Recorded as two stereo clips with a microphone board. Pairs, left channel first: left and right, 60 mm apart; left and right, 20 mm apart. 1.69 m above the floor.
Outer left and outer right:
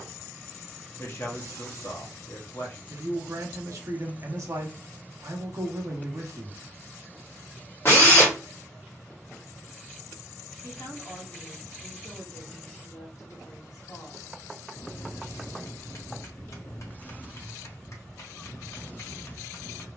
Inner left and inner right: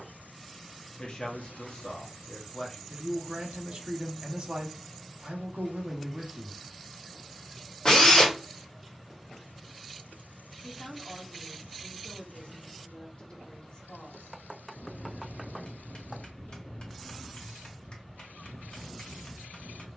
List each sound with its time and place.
1.0 s a man speaking: 55° left (ahead or behind), 1.0 m
2.9 s a man speaking: 60° right (ahead or behind), 0.9 m
7.8 s a drill: 45° left (ahead or behind), 1.9 m
10.6 s a woman speaking: 60° left (ahead or behind), 1.0 m
14.8 s a bell: 50° left (ahead or behind), 0.8 m